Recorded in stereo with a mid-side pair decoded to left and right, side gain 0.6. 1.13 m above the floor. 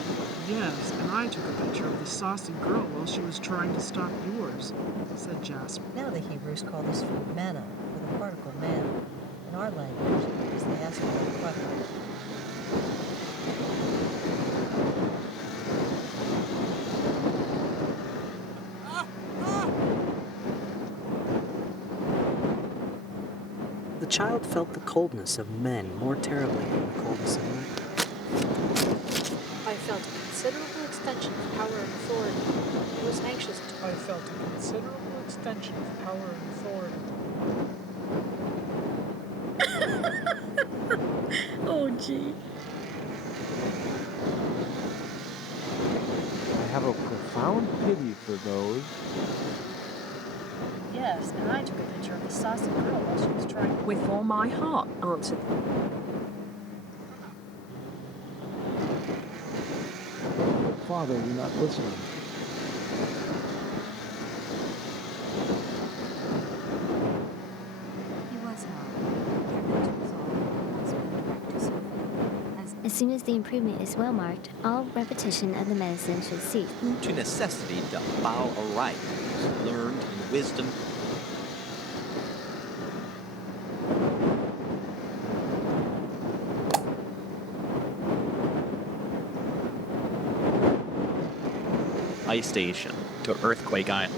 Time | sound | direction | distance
0.4 | a woman speaking | 40° right | ?
6.0 | a woman speaking | 50° right | ?
18.6 | a scream | 55° right | ?
24.0 | a man speaking | 5° left | ?
27.8 | scissors | 10° right | ?
29.6 | a woman speaking | 50° right | ?
33.8 | a woman speaking | 50° right | ?
39.6 | a giggle | 40° right | ?
46.6 | a man speaking | 55° left | ?
50.8 | a woman speaking | 40° right | ?
53.8 | a man speaking | 15° right | ?
60.7 | a man speaking | 30° right | ?
68.3 | a woman speaking | 45° right | ?
72.8 | a woman speaking | 65° left | ?
76.8 | a man speaking | 35° right | ?
86.7 | a pop | 40° right | ?
92.3 | a man speaking | 10° right | ?